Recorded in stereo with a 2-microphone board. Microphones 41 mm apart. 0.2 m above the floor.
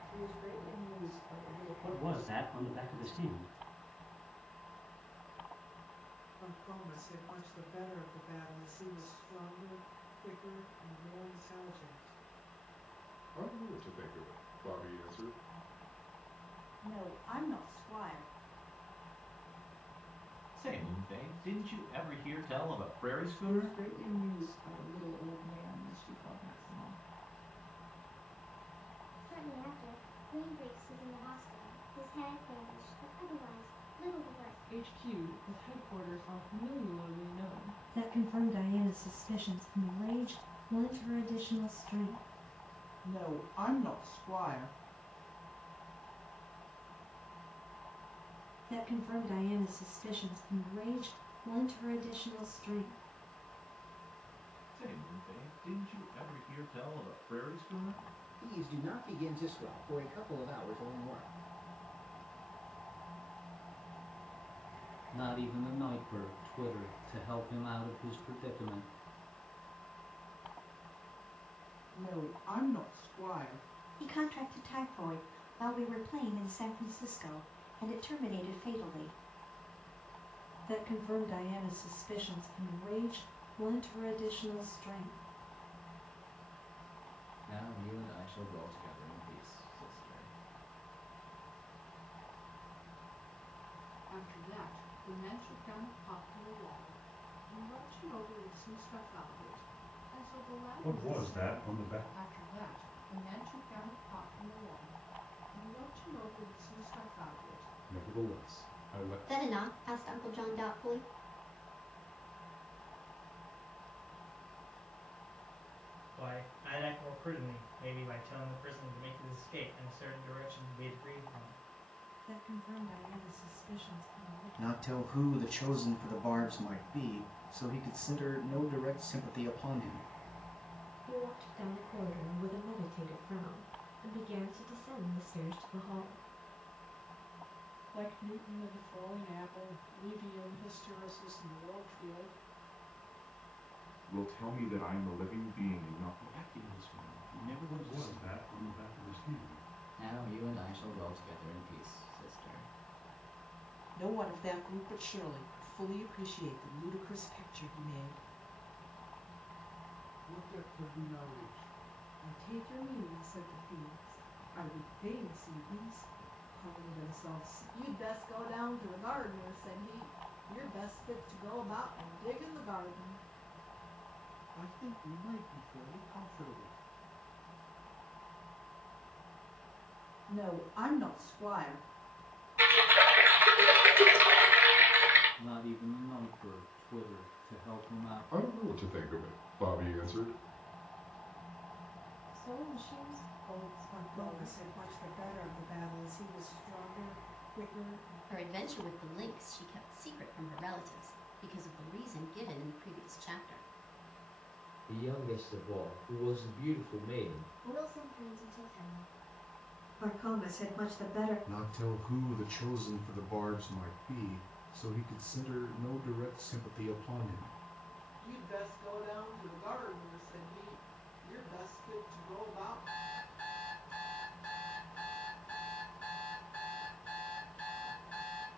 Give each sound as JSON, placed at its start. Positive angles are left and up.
{"t": 0.1, "sound": "a woman speaking", "side_deg": -65, "distance_m": 2.5}
{"t": 1.8, "sound": "a man speaking", "side_deg": -25, "distance_m": 1.4}
{"t": 6.4, "sound": "a woman speaking", "side_deg": 35, "distance_m": 2.5}
{"t": 13.3, "sound": "a man speaking", "side_deg": 10, "distance_m": 2.0}
{"t": 16.8, "sound": "a woman speaking", "side_deg": 15, "distance_m": 1.2}
{"t": 20.6, "sound": "a man speaking", "side_deg": -10, "distance_m": 1.5}
{"t": 23.5, "sound": "a woman speaking", "side_deg": 40, "distance_m": 1.5}
{"t": 29.3, "sound": "a woman speaking", "side_deg": 30, "distance_m": 1.8}
{"t": 34.7, "sound": "a woman speaking", "side_deg": -5, "distance_m": 1.1}
{"t": 38.0, "sound": "a woman speaking", "side_deg": -60, "distance_m": 2.5}
{"t": 43.0, "sound": "a woman speaking", "side_deg": 30, "distance_m": 1.7}
{"t": 48.7, "sound": "a woman speaking", "side_deg": -25, "distance_m": 2.5}
{"t": 54.8, "sound": "a man speaking", "side_deg": 10, "distance_m": 1.6}
{"t": 58.4, "sound": "a man speaking", "side_deg": -40, "distance_m": 1.7}
{"t": 65.1, "sound": "a man speaking", "side_deg": 30, "distance_m": 1.1}
{"t": 71.9, "sound": "a woman speaking", "side_deg": 35, "distance_m": 1.4}
{"t": 74.0, "sound": "a woman speaking", "side_deg": 30, "distance_m": 1.1}
{"t": 80.7, "sound": "a woman speaking", "side_deg": 30, "distance_m": 1.4}
{"t": 87.5, "sound": "a man speaking", "side_deg": 10, "distance_m": 2.0}
{"t": 94.1, "sound": "a woman speaking", "side_deg": 40, "distance_m": 2.0}
{"t": 100.8, "sound": "a man speaking", "side_deg": 20, "distance_m": 2.5}
{"t": 102.1, "sound": "a woman speaking", "side_deg": 25, "distance_m": 2.5}
{"t": 107.9, "sound": "a man speaking", "side_deg": 0, "distance_m": 1.1}
{"t": 109.3, "sound": "a woman speaking", "side_deg": 0, "distance_m": 1.7}
{"t": 116.2, "sound": "a man speaking", "side_deg": -55, "distance_m": 3.0}
{"t": 122.3, "sound": "a woman speaking", "side_deg": -20, "distance_m": 1.2}
{"t": 124.6, "sound": "a man speaking", "side_deg": 20, "distance_m": 1.0}
{"t": 131.1, "sound": "a woman speaking", "side_deg": -25, "distance_m": 2.0}
{"t": 137.9, "sound": "a woman speaking", "side_deg": 20, "distance_m": 1.3}
{"t": 144.1, "sound": "a man speaking", "side_deg": 25, "distance_m": 1.4}
{"t": 146.2, "sound": "a man speaking", "side_deg": -25, "distance_m": 1.7}
{"t": 147.7, "sound": "a man speaking", "side_deg": 40, "distance_m": 1.6}
{"t": 150.0, "sound": "a man speaking", "side_deg": -25, "distance_m": 1.4}
{"t": 154.0, "sound": "a woman speaking", "side_deg": 20, "distance_m": 1.0}
{"t": 160.3, "sound": "a man speaking", "side_deg": 25, "distance_m": 1.9}
{"t": 162.2, "sound": "a woman speaking", "side_deg": 25, "distance_m": 2.0}
{"t": 167.7, "sound": "a woman speaking", "side_deg": -35, "distance_m": 1.8}
{"t": 174.6, "sound": "a man speaking", "side_deg": 25, "distance_m": 1.4}
{"t": 180.3, "sound": "a woman speaking", "side_deg": -15, "distance_m": 1.4}
{"t": 182.6, "sound": "typing on a keyboard", "side_deg": -60, "distance_m": 0.6}
{"t": 185.4, "sound": "a man speaking", "side_deg": 30, "distance_m": 1.1}
{"t": 188.3, "sound": "a man speaking", "side_deg": -40, "distance_m": 1.5}
{"t": 192.3, "sound": "a woman speaking", "side_deg": 20, "distance_m": 1.2}
{"t": 193.9, "sound": "a woman speaking", "side_deg": -25, "distance_m": 1.3}
{"t": 198.3, "sound": "a woman speaking", "side_deg": 0, "distance_m": 1.0}
{"t": 204.9, "sound": "a man speaking", "side_deg": 40, "distance_m": 2.0}
{"t": 207.6, "sound": "a woman speaking", "side_deg": -35, "distance_m": 1.7}
{"t": 210.0, "sound": "a woman speaking", "side_deg": 5, "distance_m": 2.5}
{"t": 211.5, "sound": "a man speaking", "side_deg": 25, "distance_m": 1.7}
{"t": 218.2, "sound": "a woman speaking", "side_deg": 15, "distance_m": 1.6}
{"t": 222.9, "sound": "an alarm clock", "side_deg": 30, "distance_m": 1.2}